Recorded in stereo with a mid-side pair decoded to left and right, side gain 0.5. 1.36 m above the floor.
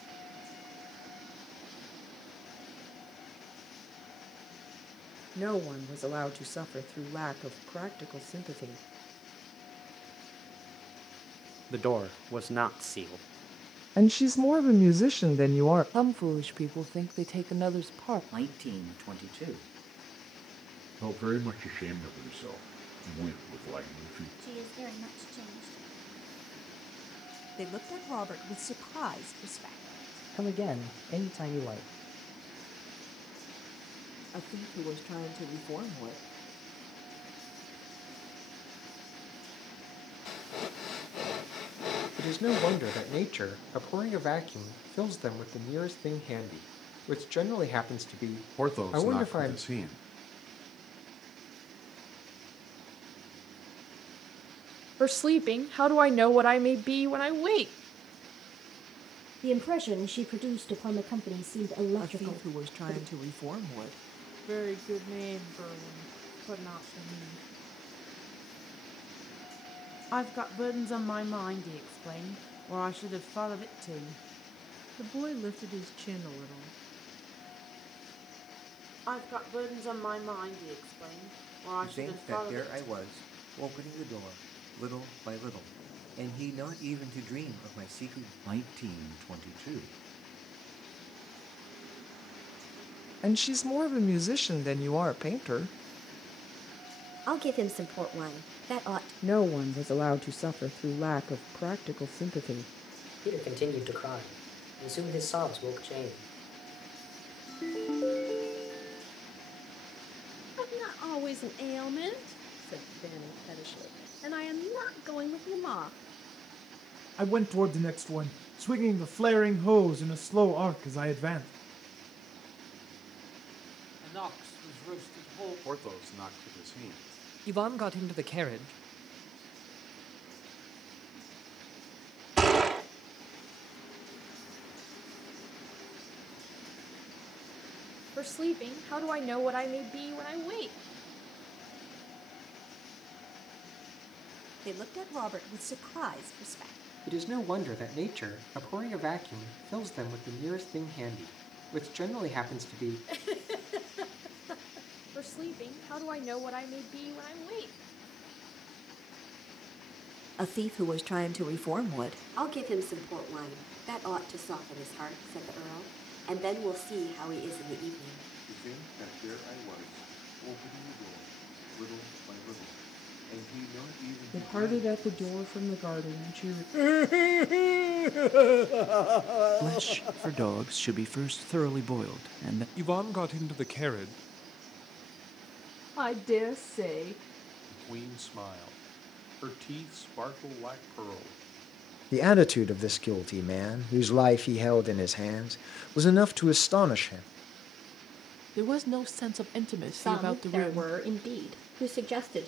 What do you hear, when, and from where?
5.3 s a woman speaking: 5° right, 1.4 m
11.7 s a man speaking: 30° right, 1.0 m
14.0 s a woman speaking: straight ahead, 0.5 m
15.9 s a woman speaking: 50° right, 0.7 m
18.3 s a man speaking: 60° right, 2.5 m
21.0 s a man speaking: 45° right, 1.9 m
24.4 s a woman speaking: 30° right, 3 m
27.6 s a woman speaking: 30° left, 1.1 m
30.3 s a man speaking: 30° left, 1.3 m
34.3 s a woman speaking: 60° left, 1.7 m
40.2 s breathing: 60° left, 1.2 m
42.2 s a man speaking: 70° left, 1.5 m
48.6 s a man speaking: 5° left, 1.3 m
55.0 s a woman speaking: 50° right, 0.8 m
59.4 s a woman speaking: 50° right, 1.4 m
62.0 s a woman speaking: 55° right, 1.0 m
64.5 s a woman speaking: 30° right, 1.7 m
70.1 s a woman speaking: 20° left, 1.2 m
75.0 s a woman speaking: 20° right, 1.5 m
79.1 s a woman speaking: 30° right, 3.5 m
81.8 s a man speaking: 55° right, 2.0 m
88.5 s a man speaking: 55° right, 1.9 m
93.2 s a woman speaking: 15° left, 0.8 m
97.3 s a woman speaking: 50° right, 1.5 m
99.2 s a woman speaking: 35° left, 0.5 m
103.2 s a man speaking: 60° left, 2.5 m
107.5 s a ringtone: 15° left, 1.7 m
110.6 s a woman speaking: 60° left, 0.8 m
117.2 s a man speaking: 25° right, 1.1 m
124.0 s a man speaking: 35° right, 3.5 m
125.7 s a man speaking: 40° right, 2 m
127.5 s a man speaking: 55° right, 0.6 m
132.4 s a gunshot: 35° right, 3 m
138.2 s a woman speaking: 20° right, 1.1 m
144.7 s a woman speaking: 30° right, 2 m
147.1 s a man speaking: 15° right, 3 m
153.1 s a giggle: 40° left, 2 m
155.2 s a woman speaking: 45° left, 1.4 m
160.4 s a woman speaking: 5° right, 1.2 m
162.4 s a woman speaking: 35° right, 3.5 m
168.5 s a man speaking: 60° left, 2.5 m
174.3 s a woman speaking: 35° left, 1.9 m
176.7 s laughter: 65° left, 0.6 m
179.6 s a man speaking: 20° right, 0.5 m
182.8 s a man speaking: 10° left, 0.5 m
186.0 s a woman speaking: 10° left, 1.4 m
187.7 s a man speaking: 5° right, 2 m
192.1 s a man speaking: 55° left, 0.7 m
198.6 s a woman speaking: 65° right, 0.6 m
199.9 s a woman speaking: 45° right, 2.5 m